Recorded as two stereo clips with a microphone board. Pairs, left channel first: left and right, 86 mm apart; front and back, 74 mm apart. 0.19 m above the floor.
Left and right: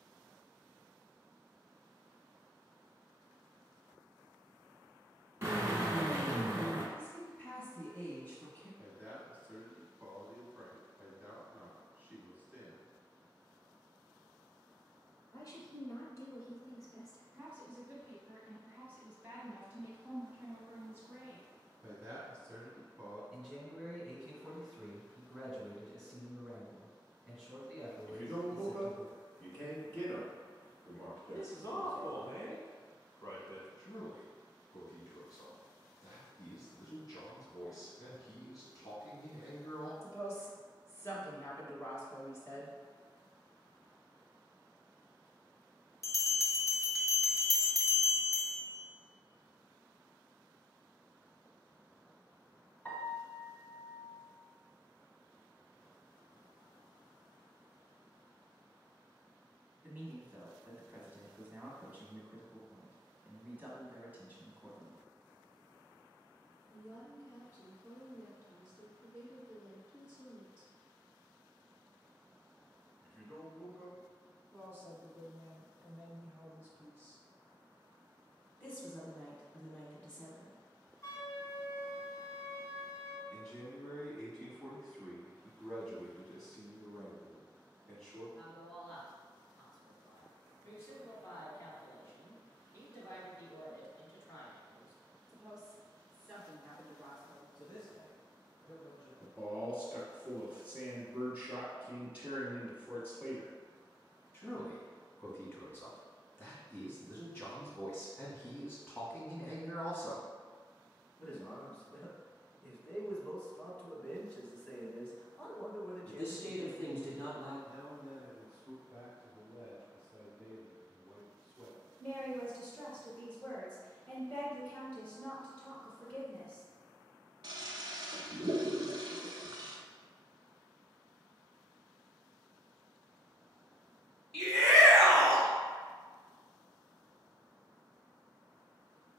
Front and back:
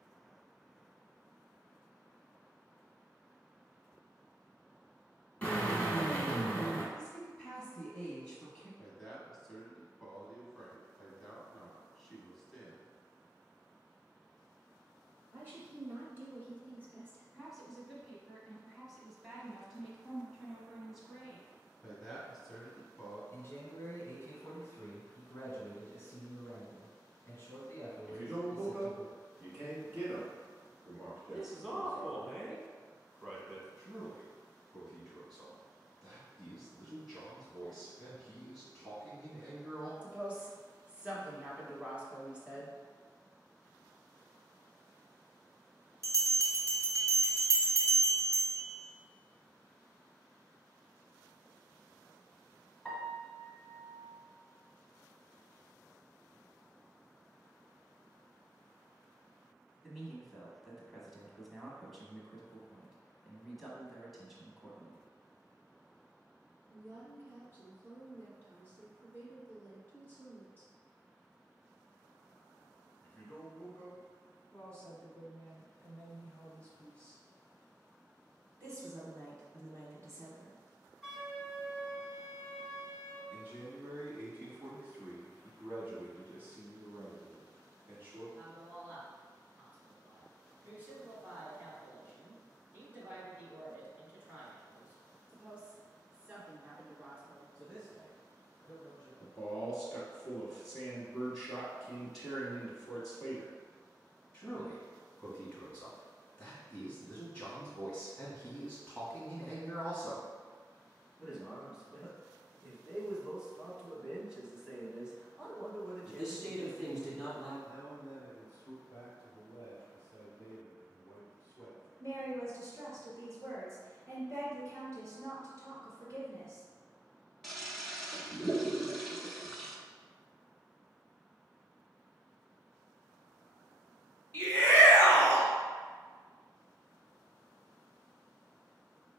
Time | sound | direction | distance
5.4 | a drill | 60° right | 1.1 m
7.0 | a woman speaking | 60° left | 1.6 m
8.8 | a man speaking | 80° right | 1.0 m
15.3 | a woman speaking | 125° left | 1.6 m
17.3 | a woman speaking | 95° right | 1.0 m
21.8 | a man speaking | 95° right | 1.6 m
23.3 | a man speaking | 15° right | 1.6 m
28.1 | a man speaking | 140° left | 1.9 m
31.3 | a man speaking | 95° left | 1.2 m
33.8 | a man speaking | 105° left | 2.0 m
40.0 | a woman speaking | 120° left | 1.1 m
46.0 | a bell | 140° left | 0.9 m
52.9 | a piano | 75° left | 1.1 m
59.8 | a man speaking | 95° right | 1.0 m
66.7 | a woman speaking | 135° left | 1.7 m
73.0 | a man speaking | 20° left | 1.0 m
74.5 | a woman speaking | 50° right | 1.5 m
78.6 | a woman speaking | 155° left | 1.8 m
81.0 | a flute | 95° left | 1.1 m
83.3 | a man speaking | 165° left | 1.4 m
88.4 | a man speaking | 160° left | 1.7 m
90.6 | a man speaking | 135° left | 1.4 m
95.3 | a woman speaking | 160° right | 1.1 m
97.5 | a man speaking | 105° left | 1.6 m
99.2 | a man speaking | 95° right | 1.1 m
104.3 | a man speaking | 65° left | 1.4 m
111.2 | a man speaking | 125° left | 1.0 m
116.0 | a man speaking | 105° left | 1.6 m
117.6 | a man speaking | 35° right | 1.1 m
122.0 | a woman speaking | 155° left | 1.8 m
127.4 | a toilet flushing | 90° right | 0.6 m
134.3 | a shout | 10° left | 1.3 m